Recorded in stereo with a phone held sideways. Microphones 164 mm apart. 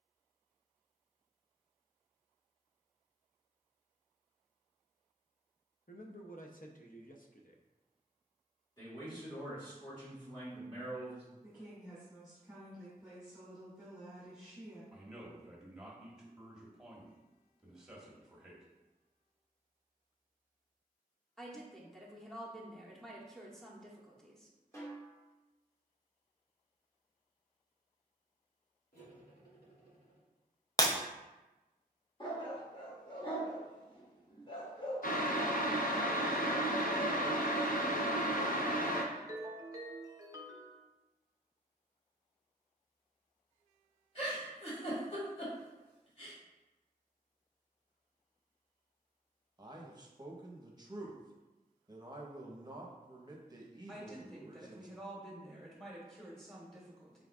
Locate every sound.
5.9 s a man speaking: 60° left (ahead or behind), 0.6 m
8.8 s a man speaking: 30° left (ahead or behind), 1.7 m
11.4 s a woman speaking: 5° right (ahead or behind), 2.0 m
14.9 s a man speaking: 5° right (ahead or behind), 1.4 m
21.4 s a woman speaking: 5° left (ahead or behind), 1.0 m
24.7 s a snare drum: 20° left (ahead or behind), 1.2 m
28.9 s cutlery clinking: 75° left (ahead or behind), 2 m
30.8 s breaking glass: 25° left (ahead or behind), 0.5 m
32.2 s a dog barking: 30° left (ahead or behind), 1.2 m
35.0 s boiling: 65° left (ahead or behind), 0.6 m
39.1 s a ringtone: 20° right (ahead or behind), 0.7 m
44.1 s a giggle: 40° left (ahead or behind), 1.8 m
49.6 s a man speaking: 25° right (ahead or behind), 0.9 m
53.9 s a woman speaking: 5° left (ahead or behind), 1.5 m